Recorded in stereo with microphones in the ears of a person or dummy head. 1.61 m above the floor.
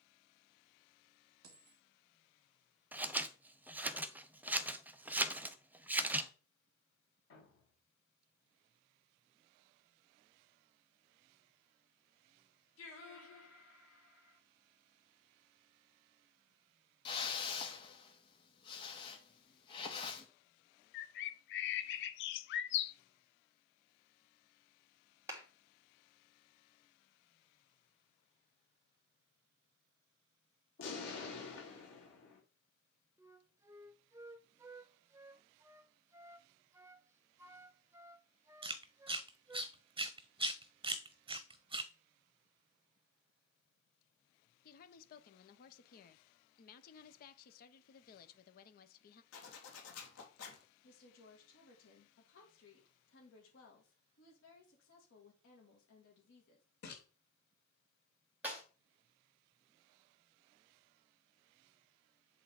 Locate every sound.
1.4 s a dropped coin: 55° right (ahead or behind), 2.0 m
2.9 s scissors: 10° right (ahead or behind), 0.7 m
7.3 s a thud: 80° left, 5.5 m
12.8 s singing: 80° left, 4.5 m
17.1 s a whoosh: 25° left (ahead or behind), 1.7 m
20.9 s a bird: 65° left (ahead or behind), 0.6 m
25.3 s a clap: 20° right (ahead or behind), 2.5 m
30.8 s an explosion: 85° left, 3 m
33.2 s a flute: 15° right (ahead or behind), 0.6 m
38.6 s chewing: 25° right (ahead or behind), 0.6 m
44.6 s a woman speaking: 50° left (ahead or behind), 1.0 m
49.3 s a zipper: 85° left, 2.5 m
50.8 s a woman speaking: 75° left (ahead or behind), 2 m
56.8 s a splash: 60° left (ahead or behind), 1.8 m
58.4 s breaking glass: 10° right (ahead or behind), 2.5 m